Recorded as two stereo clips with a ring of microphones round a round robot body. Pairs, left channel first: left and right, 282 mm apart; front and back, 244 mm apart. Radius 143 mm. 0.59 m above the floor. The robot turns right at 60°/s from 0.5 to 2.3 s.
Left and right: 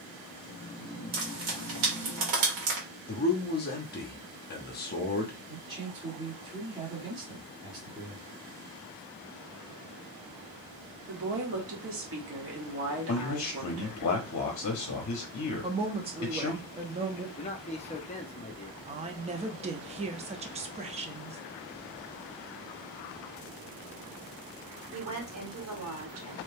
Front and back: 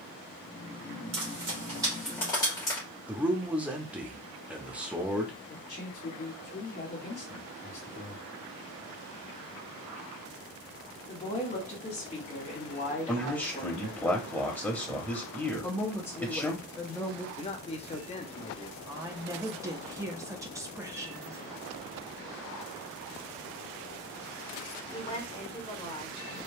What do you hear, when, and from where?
1.1 s frying: 145° right, 1.7 m; by 2.8 s 75° right, 1.7 m
3.1 s a man speaking: 100° left, 0.7 m
5.5 s a man speaking: 30° right, 1.7 m
11.1 s a woman speaking: 60° right, 1.4 m
13.1 s a man speaking: 85° left, 0.8 m
15.6 s a woman speaking: 60° right, 0.6 m
17.4 s a man speaking: 45° left, 0.7 m
18.9 s a woman speaking: 120° right, 0.6 m
24.9 s a woman speaking: 70° right, 2.5 m